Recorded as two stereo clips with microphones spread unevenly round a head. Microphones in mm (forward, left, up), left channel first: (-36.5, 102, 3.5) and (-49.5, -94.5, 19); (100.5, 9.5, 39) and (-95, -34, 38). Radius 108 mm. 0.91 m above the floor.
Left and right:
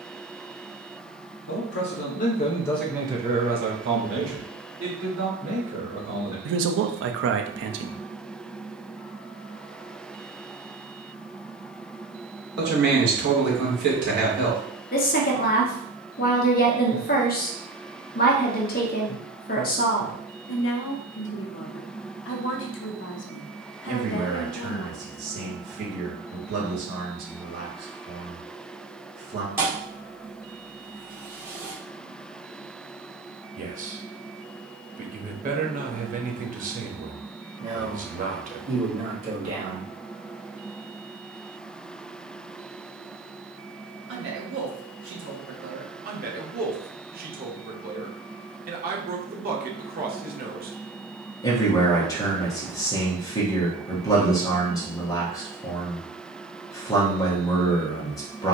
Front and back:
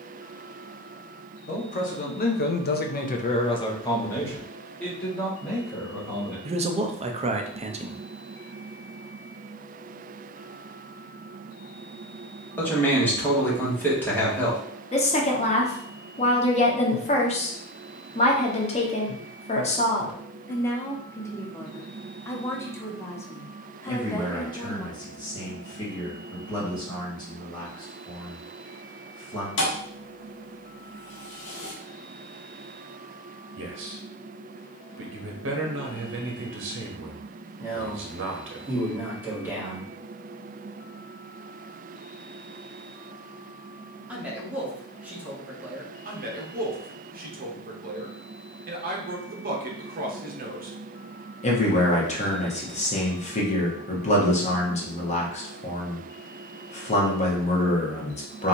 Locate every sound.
1.5 s a man speaking: 70° left, 1.1 m; by 6.3 s 80° right, 2.5 m
6.5 s a man speaking: 110° right, 0.6 m
12.6 s a man speaking: 65° right, 1.5 m
14.9 s a woman speaking: 65° left, 0.9 m
20.5 s a woman speaking: 90° left, 0.7 m
23.9 s a man speaking: 55° right, 1.7 m
29.6 s a thud: 15° right, 1.1 m
33.6 s a man speaking: 145° right, 1.0 m
37.6 s a man speaking: 90° right, 2 m
44.1 s a man speaking: 85° right, 1.4 m
46.0 s a man speaking: 130° right, 1.0 m
51.4 s a man speaking: 30° left, 1.1 m